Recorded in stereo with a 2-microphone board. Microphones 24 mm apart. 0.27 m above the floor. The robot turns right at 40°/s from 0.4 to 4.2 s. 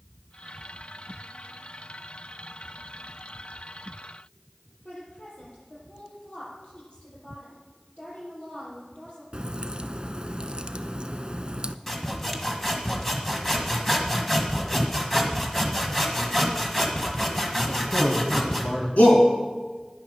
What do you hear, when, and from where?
4.8 s a woman speaking: 50° left (ahead or behind), 6.5 m
9.3 s a crack: 40° right (ahead or behind), 0.6 m
11.9 s sawing: 10° left (ahead or behind), 1.7 m
17.7 s a man speaking: 35° left (ahead or behind), 2 m
19.0 s a shout: 65° left (ahead or behind), 3.5 m